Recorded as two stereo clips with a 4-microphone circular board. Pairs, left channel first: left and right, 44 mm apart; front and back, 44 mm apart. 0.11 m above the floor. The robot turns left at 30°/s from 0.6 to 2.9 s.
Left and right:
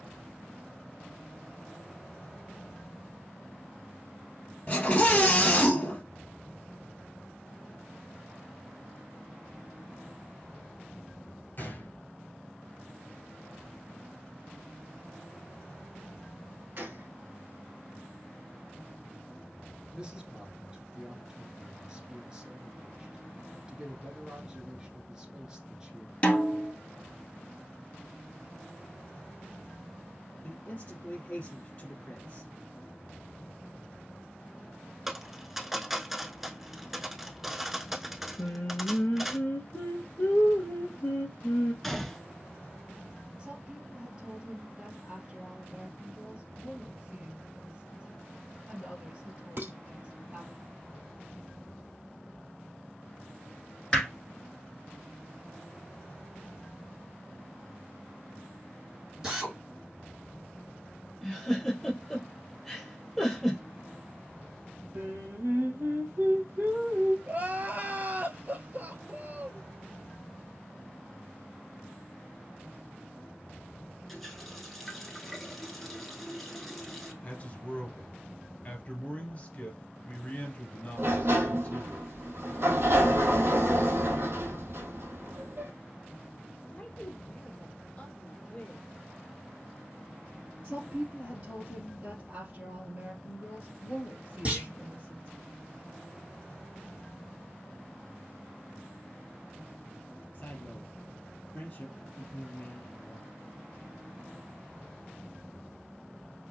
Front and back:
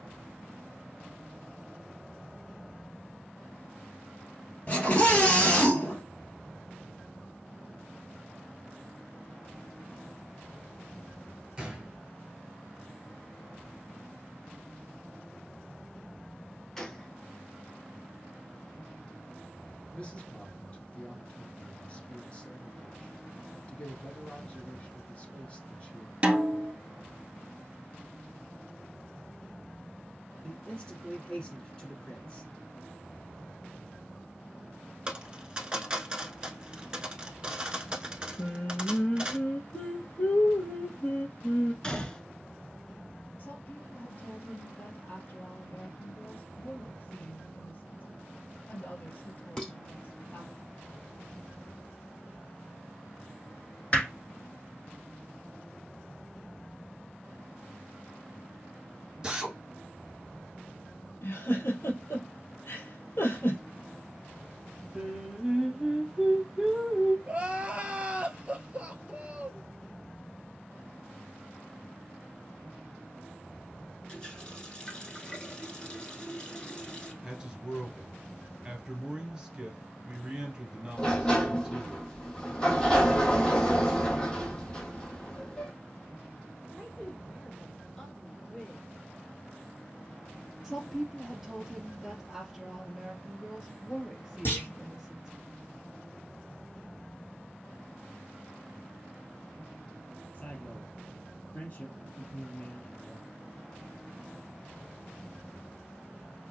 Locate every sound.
4.7 s a scream: 45° left, 2.5 m
11.6 s a gunshot: 110° left, 1.4 m
16.8 s a gunshot: 75° right, 0.8 m
19.9 s a man speaking: 30° right, 1.3 m
26.2 s a snare drum: 130° left, 1.1 m
30.4 s a man speaking: 60° left, 2 m
35.1 s a dropped coin: 165° right, 0.7 m
38.4 s singing: 45° left, 0.8 m
41.8 s a gunshot: 10° left, 0.7 m
43.4 s a woman speaking: 25° right, 2 m
49.6 s dishes clattering: 70° right, 1.3 m
53.9 s hammering: 30° left, 1.6 m
59.2 s a drill: 145° right, 1.6 m
61.2 s a giggle: 5° left, 1.4 m
64.9 s singing: 100° right, 1.1 m
67.3 s crying: 125° right, 0.6 m
74.1 s a running tap: 10° left, 1.0 m
77.2 s a man speaking: 115° left, 1.5 m
81.0 s a sliding door: 70° right, 0.8 m
86.7 s a woman speaking: 75° left, 1.4 m
90.6 s a woman speaking: 100° right, 1.6 m
94.5 s a clunk: 30° right, 1.4 m
100.3 s a man speaking: 50° left, 2.5 m